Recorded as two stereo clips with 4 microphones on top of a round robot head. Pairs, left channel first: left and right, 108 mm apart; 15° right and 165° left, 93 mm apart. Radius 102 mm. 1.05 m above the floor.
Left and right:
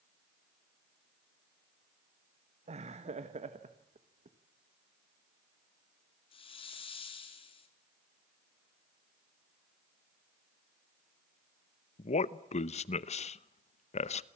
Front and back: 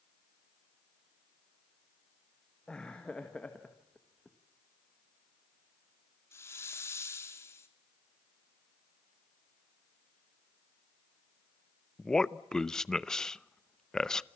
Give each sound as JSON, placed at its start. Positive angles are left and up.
{"t": 2.7, "sound": "laughter", "azimuth_deg": -95, "distance_m": 1.6}
{"t": 6.3, "sound": "a hiss", "azimuth_deg": 50, "distance_m": 3.0}
{"t": 12.0, "sound": "a man speaking", "azimuth_deg": 70, "distance_m": 0.9}